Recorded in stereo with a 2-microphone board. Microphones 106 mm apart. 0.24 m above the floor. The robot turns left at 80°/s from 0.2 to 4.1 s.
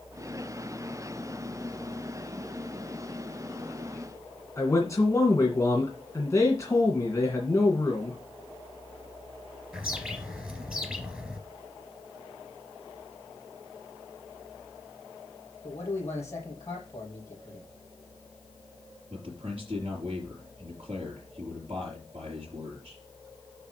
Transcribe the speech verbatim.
I went to one wigwam, and they told me they had no room. What do we want a second cart for, Mikitri? But the prince did not waver, and declared he would abide by his words.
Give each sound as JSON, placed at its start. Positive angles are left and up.
{"t": 4.6, "sound": "a man speaking", "side_deg": 25, "distance_m": 2.5}
{"t": 9.7, "sound": "a bird", "side_deg": -10, "distance_m": 2.0}
{"t": 15.6, "sound": "a man speaking", "side_deg": 25, "distance_m": 4.5}
{"t": 19.1, "sound": "a man speaking", "side_deg": -50, "distance_m": 4.5}